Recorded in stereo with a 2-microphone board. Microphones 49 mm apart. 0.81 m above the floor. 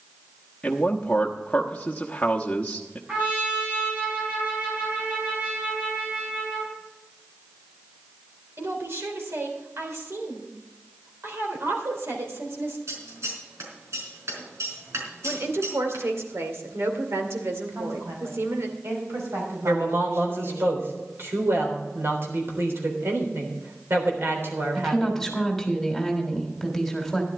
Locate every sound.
0.6 s a man speaking: 25° left (ahead or behind), 1.0 m
3.1 s a trumpet: 30° right (ahead or behind), 6 m
8.6 s a woman speaking: 70° right (ahead or behind), 3.5 m
12.9 s scissors: 85° right, 4.5 m
15.2 s a woman speaking: 70° right (ahead or behind), 2 m
17.7 s a woman speaking: 75° right (ahead or behind), 5 m
19.6 s a woman speaking: 60° right (ahead or behind), 3.5 m
24.8 s a woman speaking: centre (ahead or behind), 3 m